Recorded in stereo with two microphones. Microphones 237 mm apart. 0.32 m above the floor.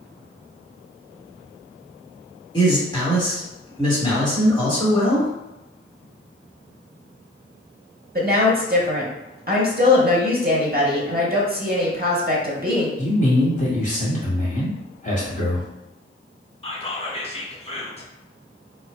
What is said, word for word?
Is Alice, Miss Mallison, also well? But now it's different. I'm still of no use to anybody, and I don't see any prospect of being. You mean that you sent a man? Asked the girl.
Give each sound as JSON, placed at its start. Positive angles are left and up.
{"t": 2.5, "sound": "a man speaking", "side_deg": 15, "distance_m": 1.9}
{"t": 8.2, "sound": "a woman speaking", "side_deg": -40, "distance_m": 1.1}
{"t": 13.0, "sound": "a man speaking", "side_deg": 30, "distance_m": 1.7}
{"t": 16.6, "sound": "whispering", "side_deg": 25, "distance_m": 1.0}